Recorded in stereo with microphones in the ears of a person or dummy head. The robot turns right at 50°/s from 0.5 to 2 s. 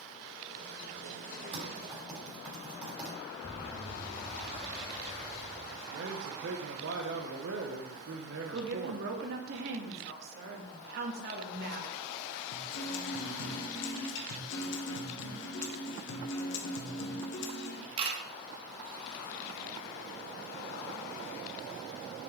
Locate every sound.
1.5 s typing on a keyboard: 30° right (ahead or behind), 3 m; by 3.1 s 5° right (ahead or behind), 3 m
3.4 s an explosion: 50° left (ahead or behind), 3 m
5.9 s a man speaking: 55° right (ahead or behind), 0.8 m
8.5 s a woman speaking: 55° right (ahead or behind), 1.9 m
12.5 s a guitar: 65° left (ahead or behind), 1.2 m
18.0 s a camera shutter: 30° right (ahead or behind), 1.5 m